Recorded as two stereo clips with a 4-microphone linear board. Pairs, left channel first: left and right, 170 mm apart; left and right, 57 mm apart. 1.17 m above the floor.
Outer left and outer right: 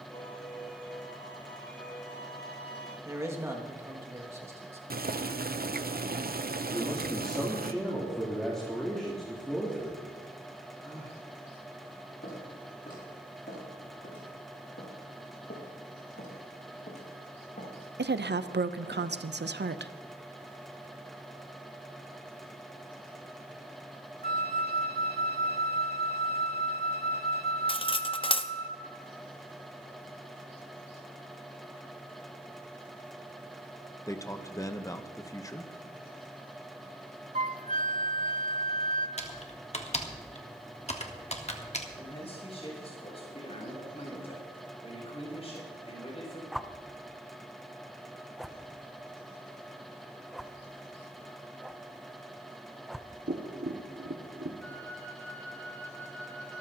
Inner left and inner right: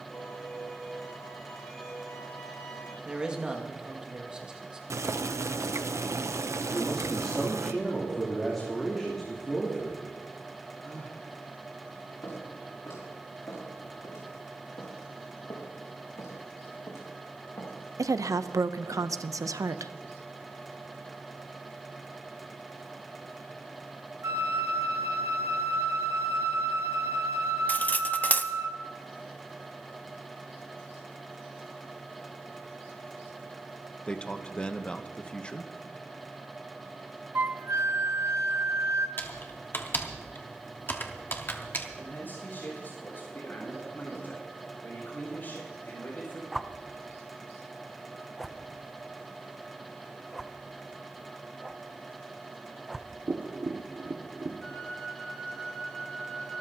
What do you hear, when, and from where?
0.1 s a violin: 10° left (ahead or behind), 7.5 m
3.0 s a man speaking: 15° right (ahead or behind), 1.8 m
4.9 s boiling: 60° right (ahead or behind), 0.6 m
6.7 s a man speaking: 5° left (ahead or behind), 3 m
12.2 s footsteps: 60° left (ahead or behind), 8.5 m; by 19.0 s 35° left (ahead or behind), 6 m
18.0 s a woman speaking: 85° right, 0.6 m
24.2 s a flute: 70° right (ahead or behind), 1.6 m
27.7 s cutlery clinking: 30° left (ahead or behind), 0.6 m
34.1 s a man speaking: 20° left (ahead or behind), 0.8 m
37.4 s a flute: 45° right (ahead or behind), 0.7 m
39.2 s typing on a keyboard: 40° left (ahead or behind), 1.3 m
42.0 s a man speaking: 35° left (ahead or behind), 7 m
46.5 s a whoosh: centre (ahead or behind), 0.5 m
53.3 s tapping: 75° right (ahead or behind), 1.5 m
54.6 s a flute: 10° left (ahead or behind), 5 m